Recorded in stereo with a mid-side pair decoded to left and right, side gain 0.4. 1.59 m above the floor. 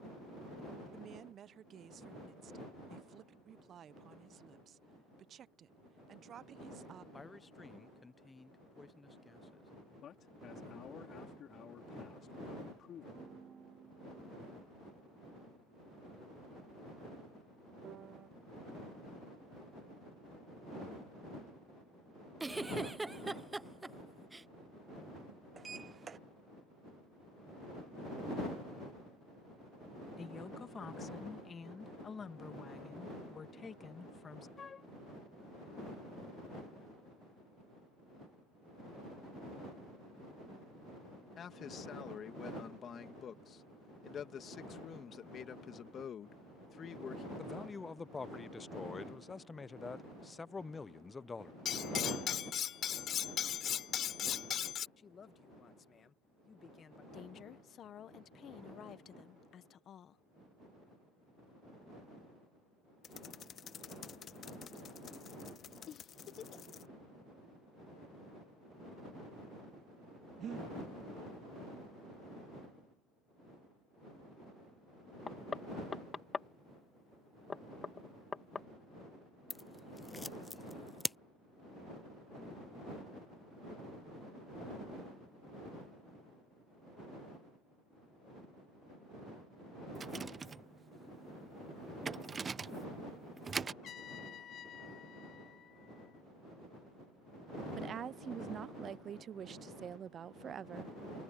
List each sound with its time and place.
0.9 s a woman speaking: 65° right
7.1 s a man speaking: 25° left
10.0 s a man speaking: 65° left
13.2 s a piano: 60° right
17.8 s a piano: 70° right
22.4 s a giggle: 20° right
25.6 s a sliding door: 45° right
30.2 s a woman speaking: 45° left
34.6 s a flute: 45° left
41.4 s a man speaking: 60° left
47.4 s a man speaking: 35° left
51.6 s cutlery clinking: 70° left
55.0 s a man speaking: 50° left
57.1 s a woman speaking: 65° left
63.0 s typing on a keyboard: 65° left
65.9 s a giggle: 70° left
70.4 s breathing: 65° right
75.3 s knocking: 40° left
79.5 s scissors: 15° left
90.0 s a rattle: 40° right
93.8 s a trumpet: 70° left
97.8 s a woman speaking: 60° right